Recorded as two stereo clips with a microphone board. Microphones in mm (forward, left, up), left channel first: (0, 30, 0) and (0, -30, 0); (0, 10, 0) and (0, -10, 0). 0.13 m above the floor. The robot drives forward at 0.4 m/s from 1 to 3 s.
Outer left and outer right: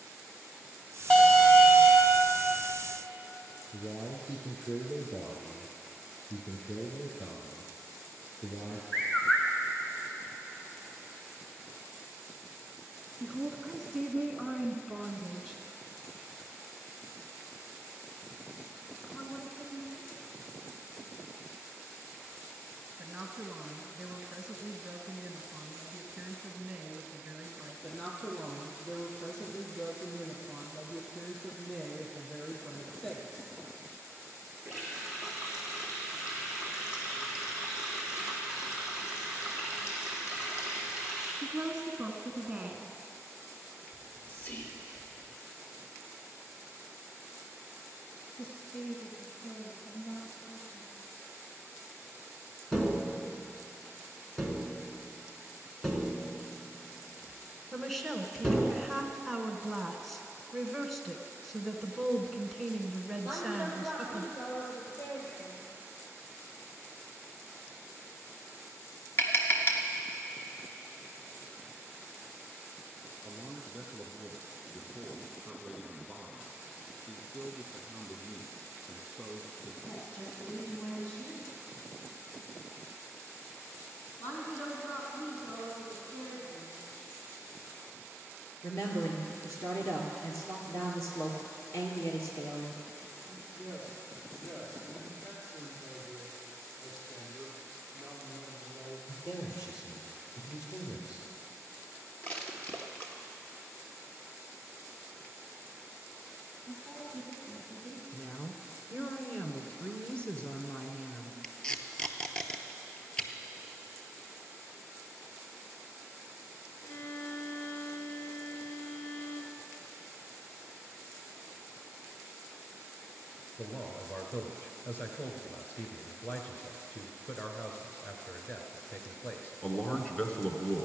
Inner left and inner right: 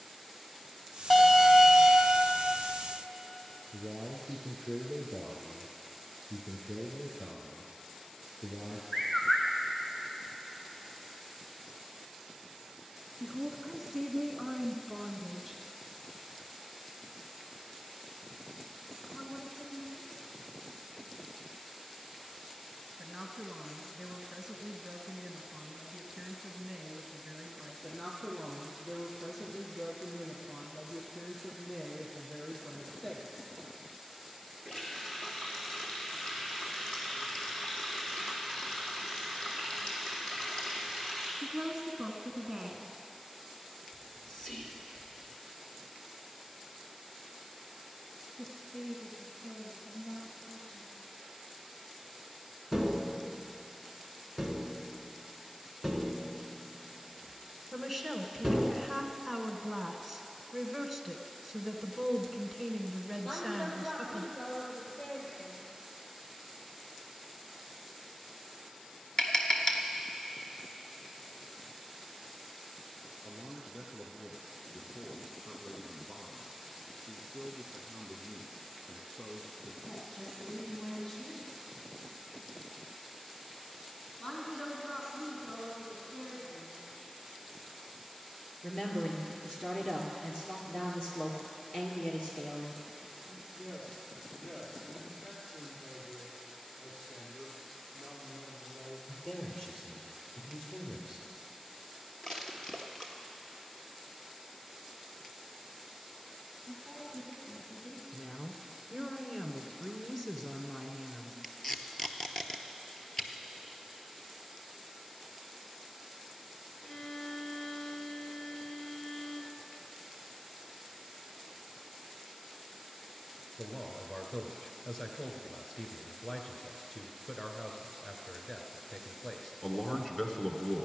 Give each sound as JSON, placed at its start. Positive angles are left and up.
{"t": 1.1, "sound": "an alarm", "side_deg": 20, "distance_m": 3.0}
{"t": 3.7, "sound": "a man speaking", "side_deg": 20, "distance_m": 2.5}
{"t": 8.9, "sound": "a bird", "side_deg": 25, "distance_m": 2.0}
{"t": 13.2, "sound": "a woman speaking", "side_deg": 5, "distance_m": 1.4}
{"t": 19.0, "sound": "a woman speaking", "side_deg": 20, "distance_m": 1.3}
{"t": 23.0, "sound": "a woman speaking", "side_deg": -10, "distance_m": 1.3}
{"t": 27.8, "sound": "a woman speaking", "side_deg": 10, "distance_m": 2.0}
{"t": 34.6, "sound": "a running tap", "side_deg": 55, "distance_m": 3.5}
{"t": 41.4, "sound": "a woman speaking", "side_deg": -15, "distance_m": 1.7}
{"t": 43.9, "sound": "whispering", "side_deg": 35, "distance_m": 3.0}
{"t": 48.4, "sound": "a woman speaking", "side_deg": 25, "distance_m": 2.0}
{"t": 52.7, "sound": "tapping", "side_deg": 5, "distance_m": 1.3}
{"t": 57.7, "sound": "a woman speaking", "side_deg": 0, "distance_m": 1.1}
{"t": 63.2, "sound": "a woman speaking", "side_deg": 55, "distance_m": 3.5}
{"t": 69.2, "sound": "tapping", "side_deg": 40, "distance_m": 1.1}
{"t": 73.2, "sound": "a man speaking", "side_deg": 10, "distance_m": 2.0}
{"t": 79.8, "sound": "a woman speaking", "side_deg": 35, "distance_m": 5.5}
{"t": 84.2, "sound": "a woman speaking", "side_deg": 40, "distance_m": 4.5}
{"t": 88.6, "sound": "a woman speaking", "side_deg": 60, "distance_m": 2.5}
{"t": 93.2, "sound": "a man speaking", "side_deg": 40, "distance_m": 3.0}
{"t": 99.1, "sound": "a man speaking", "side_deg": 55, "distance_m": 2.5}
{"t": 102.2, "sound": "crushing", "side_deg": 30, "distance_m": 1.5}
{"t": 106.7, "sound": "a woman speaking", "side_deg": 30, "distance_m": 2.5}
{"t": 108.1, "sound": "a woman speaking", "side_deg": 25, "distance_m": 1.3}
{"t": 111.4, "sound": "tape being pulled", "side_deg": 15, "distance_m": 0.8}
{"t": 116.8, "sound": "a violin", "side_deg": 40, "distance_m": 0.7}
{"t": 123.6, "sound": "a man speaking", "side_deg": 35, "distance_m": 1.4}
{"t": 129.6, "sound": "a man speaking", "side_deg": 25, "distance_m": 1.2}